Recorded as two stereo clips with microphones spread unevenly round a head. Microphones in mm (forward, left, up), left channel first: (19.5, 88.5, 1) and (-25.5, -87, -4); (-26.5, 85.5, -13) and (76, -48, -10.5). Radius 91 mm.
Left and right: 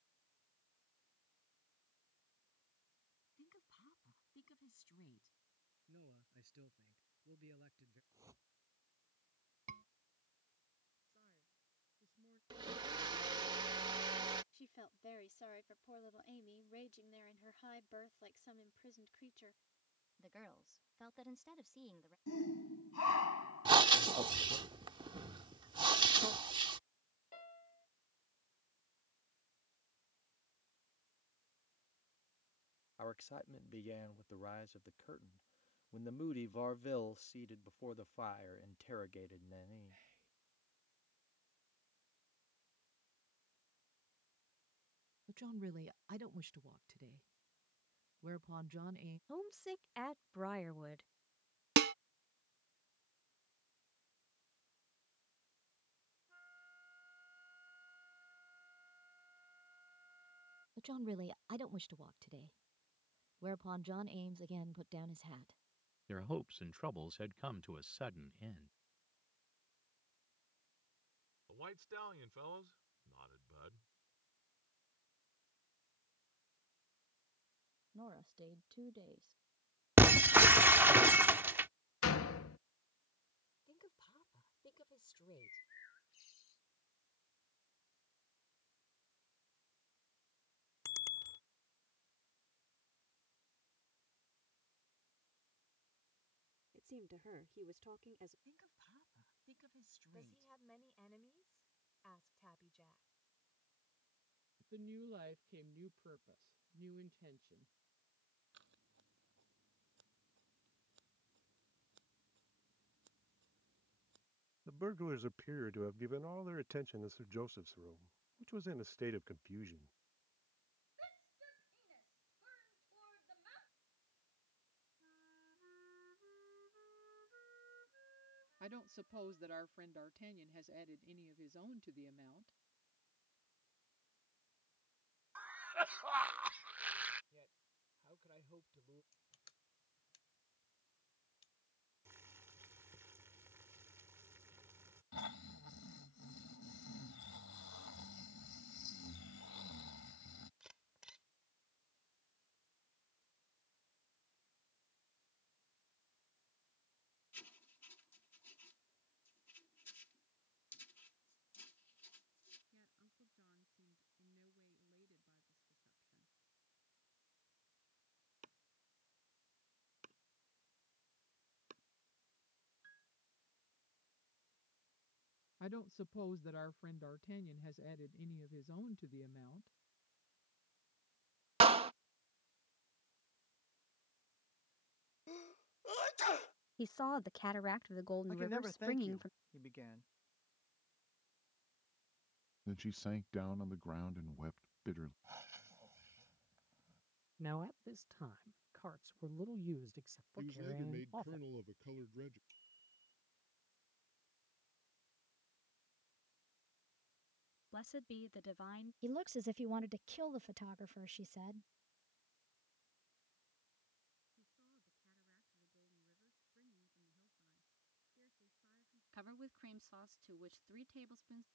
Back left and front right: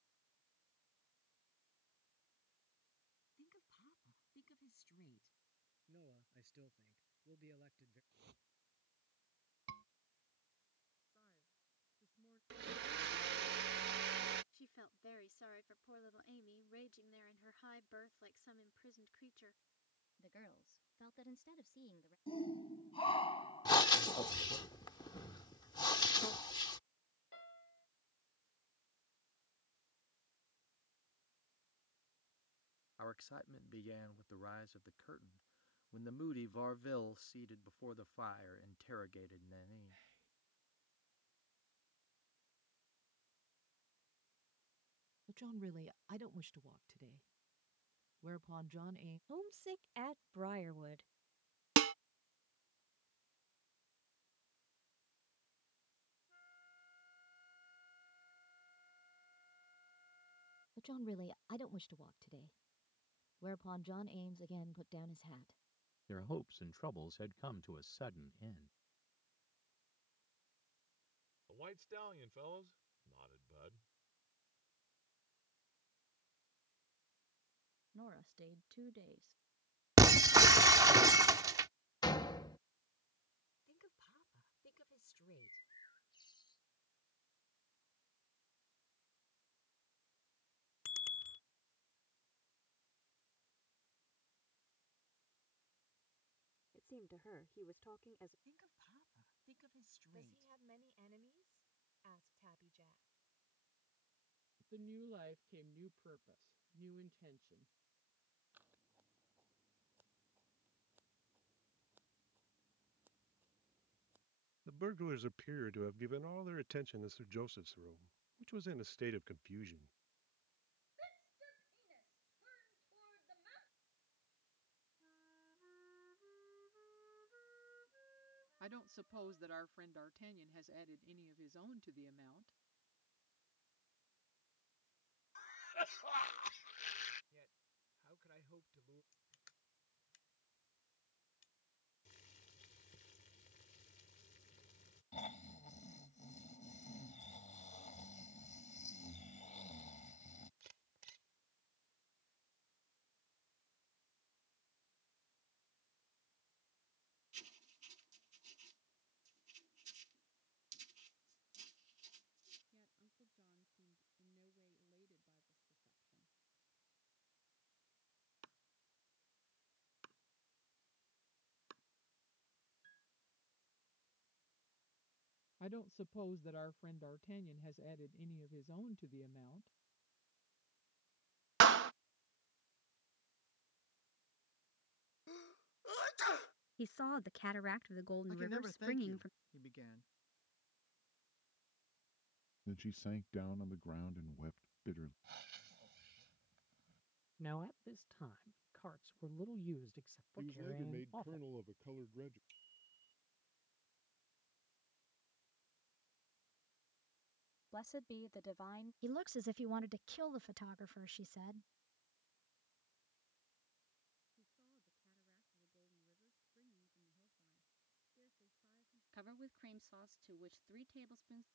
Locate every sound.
3.4 s a woman speaking: 105° left; by 5.4 s 100° left
5.9 s a man speaking: 95° right
8.1 s a whoosh: 30° right
9.7 s a scream: 50° right
11.1 s a woman speaking: 155° right
12.5 s a blender: 40° right
14.5 s a woman speaking: 130° left
20.2 s a woman speaking: 170° left
22.3 s a shout: 70° left
23.6 s breathing: 170° right
27.3 s a piano: 125° left
33.0 s a man speaking: 130° left
39.9 s whispering: 60° right
45.3 s a woman speaking: 90° right
49.3 s a woman speaking: 20° right
51.8 s dishes clattering: 65° right
56.3 s a flute: 175° left
60.8 s a woman speaking: 165° right
66.1 s a man speaking: straight behind
71.5 s a man speaking: 105° right
77.9 s a woman speaking: 40° right
80.0 s breaking glass: 40° right
82.0 s a door slam: 60° left
83.7 s a woman speaking: 140° left
85.1 s a bird: 65° left
90.8 s a bicycle bell: 150° left
96.7 s a woman speaking: 155° right
98.5 s a woman speaking: 80° right
100.1 s a woman speaking: 10° right
104.6 s a woman speaking: 80° right
108.5 s scissors: 135° right
114.7 s a man speaking: 30° right
121.0 s a shout: 90° right
125.0 s a flute: 135° right
128.6 s a woman speaking: 60° right
135.3 s a cough: 175° left
137.3 s a man speaking: 45° right
139.1 s crushing: 135° left
142.1 s boiling: straight behind
145.1 s snoring: 80° left
150.6 s a camera shutter: 20° right
157.3 s writing: 5° right
162.7 s a woman speaking: 115° right
168.4 s chopping: 55° right
172.8 s a piano: 105° right
175.6 s a woman speaking: 85° left
181.6 s a clap: 45° right
185.3 s a sneeze: 125° left
186.8 s a woman speaking: 145° left
188.3 s a man speaking: 155° left
192.7 s a man speaking: 165° left
195.2 s breathing: 30° right
197.4 s a man speaking: 160° right
200.4 s a man speaking: 135° right
202.5 s a bicycle bell: 30° right
207.7 s a woman speaking: 60° left
209.0 s a woman speaking: 55° right
214.4 s a woman speaking: 125° right
219.1 s a woman speaking: 95° right